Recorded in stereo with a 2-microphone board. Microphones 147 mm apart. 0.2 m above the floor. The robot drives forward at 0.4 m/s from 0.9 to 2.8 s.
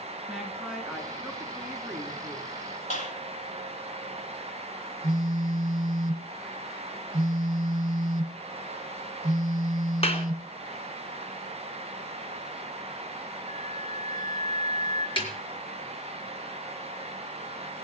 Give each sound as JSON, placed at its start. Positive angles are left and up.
{"t": 0.3, "sound": "a woman speaking", "side_deg": -5, "distance_m": 2.5}
{"t": 2.9, "sound": "a clap", "side_deg": 50, "distance_m": 6.0}
{"t": 5.0, "sound": "a phone buzzing", "side_deg": -50, "distance_m": 1.0}
{"t": 10.0, "sound": "a clap", "side_deg": 40, "distance_m": 1.8}
{"t": 13.5, "sound": "a flute", "side_deg": -25, "distance_m": 9.0}
{"t": 15.2, "sound": "a snare drum", "side_deg": 35, "distance_m": 4.0}